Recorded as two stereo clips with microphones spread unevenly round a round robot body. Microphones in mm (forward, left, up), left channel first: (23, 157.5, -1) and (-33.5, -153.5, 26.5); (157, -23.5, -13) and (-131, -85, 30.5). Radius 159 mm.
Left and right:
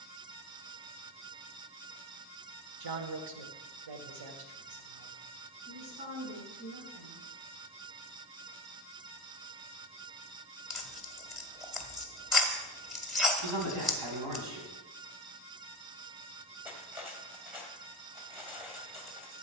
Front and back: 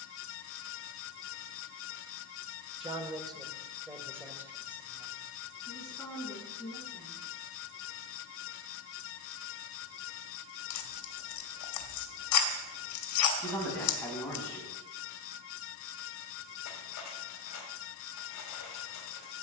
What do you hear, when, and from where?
2.8 s a man speaking: 90° right, 1.7 m; by 5.1 s 75° right, 2.5 m
5.7 s a woman speaking: 80° right, 5.5 m
10.7 s tearing paper: 10° right, 1.2 m
13.4 s a man speaking: 70° right, 4.5 m
16.6 s cutlery clinking: 15° right, 2.0 m